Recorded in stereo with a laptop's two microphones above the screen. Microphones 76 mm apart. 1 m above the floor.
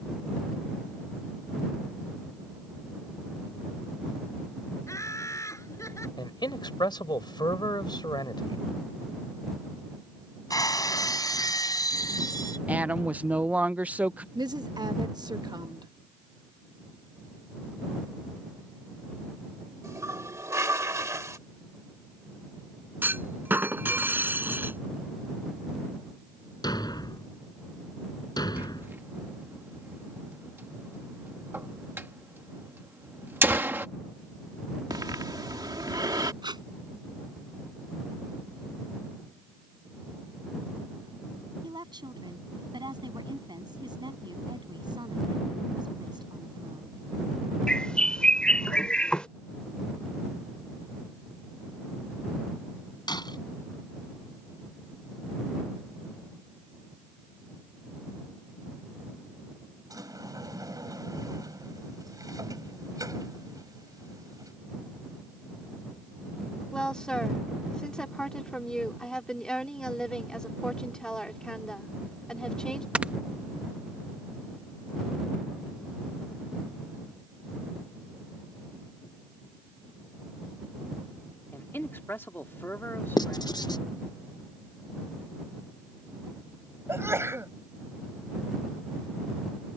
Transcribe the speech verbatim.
An inexpressible fervor of serenity. Adam was no longer so... Missus Abbott succumbed. Children, but as they were infants, his nephew, Edwy, son of him, was placed on the throne. Well, sir, since I parted from you, I have been earning a living as a fortune teller at Kanda, and have changed... An inexpressible fervor of serenity.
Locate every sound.
4.9 s laughter: 45° left (ahead or behind)
6.2 s a man speaking: 85° left
10.5 s breaking glass: 55° left (ahead or behind)
12.7 s a woman speaking: 20° right (ahead or behind)
14.3 s a woman speaking: 70° right (ahead or behind)
19.8 s a toilet flushing: 45° right (ahead or behind)
23.0 s a clunk: 25° right (ahead or behind)
26.6 s a thud: 70° left (ahead or behind)
28.6 s a door slam: 30° right (ahead or behind)
34.9 s breathing: 65° right (ahead or behind)
36.4 s tape being pulled: 85° right
41.6 s a woman speaking: 85° right
47.7 s a bird: 10° left (ahead or behind)
53.1 s breaking glass: 75° left (ahead or behind)
59.9 s a sliding door: 55° right (ahead or behind)
66.7 s a woman speaking: 10° left (ahead or behind)
73.0 s snoring: 15° right (ahead or behind)
81.5 s a man speaking: 30° left (ahead or behind)
83.2 s writing: 70° left (ahead or behind)
86.9 s a sneeze: 35° right (ahead or behind)